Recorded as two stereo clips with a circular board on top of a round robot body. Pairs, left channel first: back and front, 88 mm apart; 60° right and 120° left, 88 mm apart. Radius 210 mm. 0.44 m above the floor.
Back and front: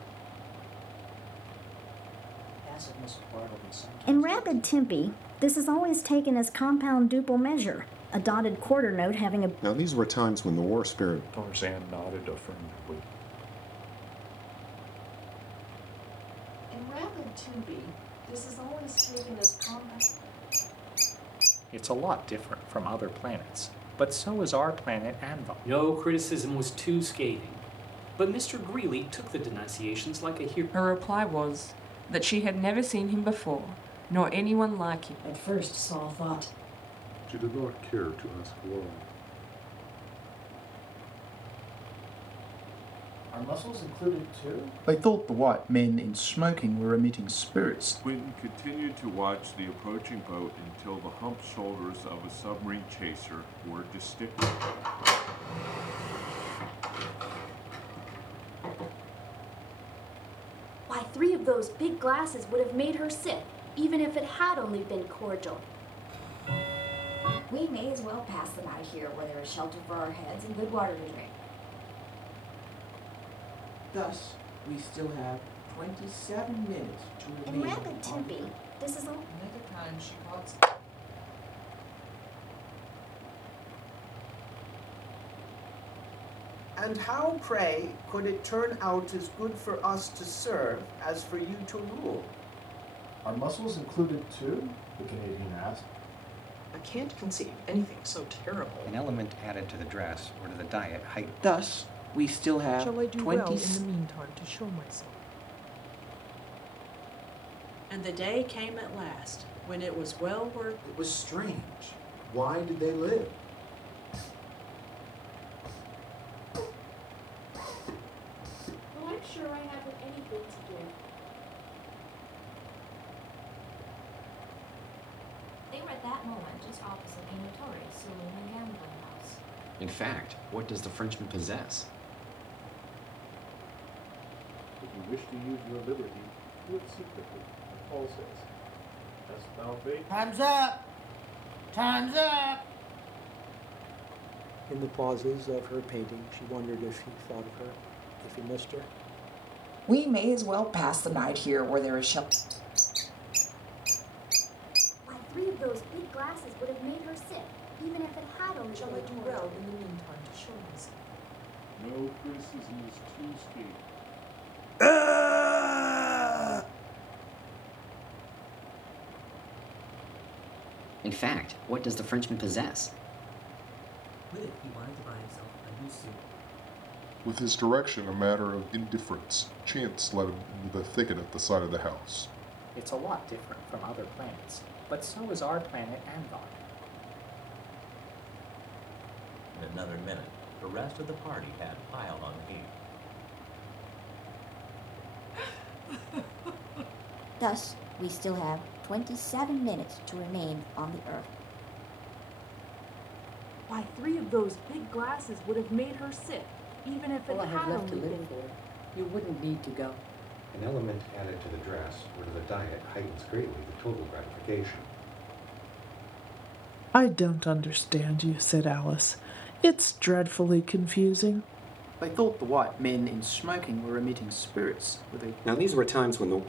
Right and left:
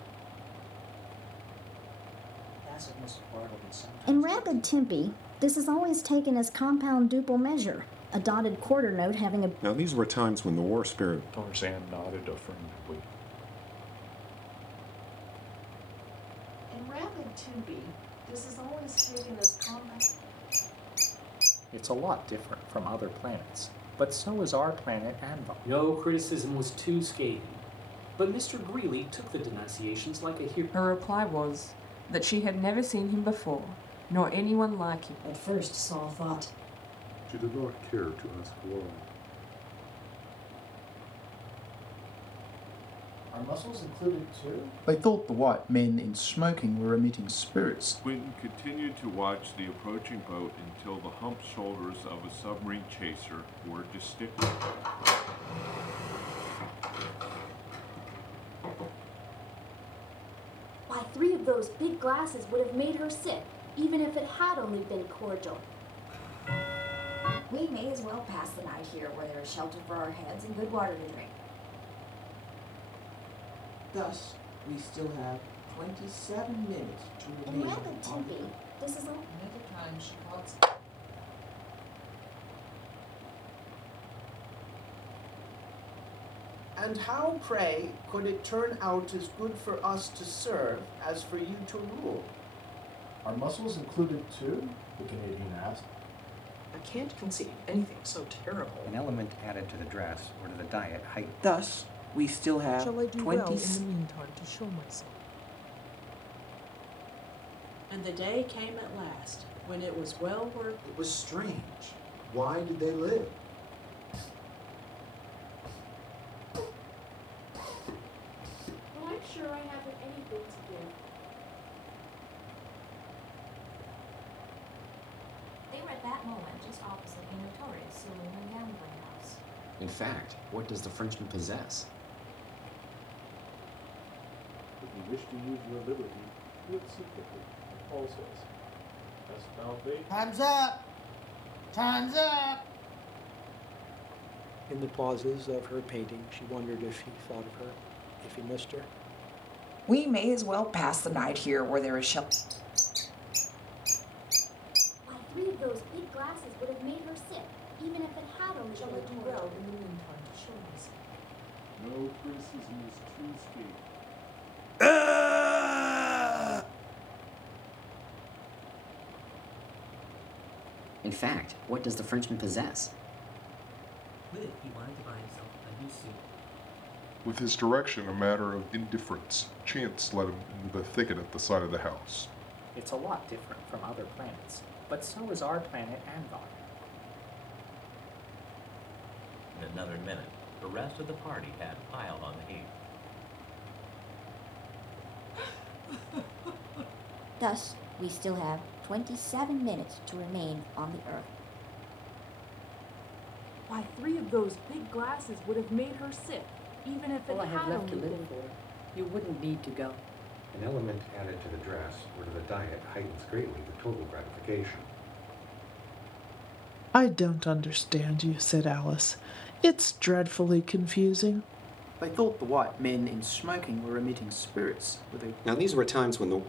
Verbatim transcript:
In Rapid Tempi, this is always taken as compound duple measure, a dotted quarter note having a... Now these were times when the war spirit... Tarzan nodded affirmatively. In Rapid Tempi, this is always taken as compound... It's a lot different from other planets, but so is our planet Anvil. No criticism was too scathing, but Mister Greeley took the denunciations like a hero. Her reply was that she had never seen him before, nor anyone like him. At first, Saul thought... She did not care to ask why. Are muscles included too? They thought the white men in smoking were emitting spirits. Quentin continued to watch the approaching boat until the humped shoulders of a submarine chaser were distinctive. Why, three of those big glasses would have made her sick, even if it had only been cordial. We may as well pass the night here, where there is shelter for our heads and good water to drink. Thus, we still have twenty-seven minutes to remain. In Rapid Tempi, this is all. Another time she wants. And how, pray, could it turn out as good for us to serve as for you to rule? Are muscles included too? The Canadian asked. I can't conceive anything so terrible. An element added to the dress or to the diet heightened. Thus, we still have Shall I do twenty well in the meantime to show myself? And the day came at last when it was well worth. It was strange. Why did they live? Well, I'm sure I haven't anything to give. They were at that moment just opposite the notorious saloon and gambling house. In fact, what does the Frenchman possess? If you wish to use your liberty, do it secretly, Paul says. Hast thou faith? Time's up! Time's up! In the pauses of her painting, she wondered if he thought of her, if he missed her. We may as well pass the night here where there is shelter. Why, three of those big glasses would have made her sick, even if it had only Shall I do well in the meantime to show myself? No criticism is too scathing. In fact, what does the Frenchman possess? With it, he wanted to buy himself a new suit. With his direction a matter of indifference, chance led him into the thicket at the side of the house. It's a lot different from other planets, but so is our planet Anvil. In another minute, the rest of the party had piled on the heap. Thus, we still have twenty-seven minutes to remain on the Earth. Why, three of those big glasses would have made her sick, even if it well, had I have left to live for. You wouldn't need to go. An element added to the dress or to the diet heightens greatly the total gratification. I don't understand you, said Alice. It's dreadfully confusing. They thought the white men in smoking were emitting spirits with a... Now these were times when the...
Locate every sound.
2.6 s a man speaking: straight behind, 5 m
4.1 s a woman speaking: 120° left, 0.9 m
9.6 s a man speaking: 170° left, 0.9 m
11.3 s a man speaking: 125° right, 1.3 m
16.7 s a woman speaking: 160° right, 6 m
19.0 s a bird: 125° right, 3 m
21.7 s a man speaking: 85° left, 1.2 m
25.6 s a man speaking: 90° left, 2 m
30.7 s a woman speaking: 90° right, 1.1 m
35.2 s a woman speaking: 170° left, 5 m
37.3 s a man speaking: 120° right, 2 m
43.3 s a man speaking: 110° left, 6 m
44.9 s a man speaking: 70° right, 1.2 m
48.0 s a man speaking: 15° right, 1.3 m
54.4 s a sliding door: 120° right, 1.6 m
60.9 s a woman speaking: 90° left, 2.5 m
66.1 s ticking: 15° left, 1.2 m
67.5 s a woman speaking: 170° left, 6 m
73.9 s a woman speaking: 160° left, 6.5 m
77.5 s a woman speaking: 95° left, 2.5 m
79.3 s a woman speaking: 145° left, 6.5 m
80.6 s a clap: 120° left, 0.9 m
86.8 s a man speaking: 140° left, 2 m
93.2 s a man speaking: 150° left, 4.5 m
96.7 s a woman speaking: 140° right, 1.7 m
98.9 s a man speaking: 80° right, 1.3 m
101.4 s a woman speaking: 70° left, 1.4 m
102.8 s a woman speaking: 70° right, 0.8 m
107.9 s a woman speaking: 95° left, 2 m
110.8 s a man speaking: 160° left, 3 m
114.1 s a pop: 145° left, 2 m
118.9 s a woman speaking: 155° right, 3 m
125.7 s a woman speaking: 175° left, 4.5 m
129.8 s a man speaking: 75° left, 1.6 m
134.8 s a man speaking: 160° left, 6.5 m
140.1 s a man speaking: 50° right, 1.1 m
144.7 s a man speaking: 30° left, 1.1 m
149.9 s a woman speaking: 25° left, 1.4 m
152.3 s a bird: 80° left, 3.5 m
155.1 s a woman speaking: 135° left, 2 m
158.8 s a woman speaking: 90° left, 3 m
161.8 s a man speaking: 175° left, 7.5 m
164.8 s a shout: 155° right, 0.9 m
171.0 s a man speaking: 115° left, 1.4 m
174.3 s a man speaking: 135° right, 5 m
177.2 s a man speaking: 10° left, 1.2 m
182.8 s a man speaking: 175° left, 1.8 m
189.5 s a man speaking: 45° left, 2.5 m
195.3 s a giggle: 110° right, 1.2 m
197.4 s a woman speaking: 150° left, 1.3 m
203.7 s a woman speaking: 125° right, 1.2 m
207.3 s a man speaking: 175° right, 1.7 m
210.5 s a man speaking: straight behind, 2.5 m
216.9 s a woman speaking: 130° right, 0.8 m
222.0 s a man speaking: 60° left, 1.5 m
225.4 s a man speaking: 145° right, 1.4 m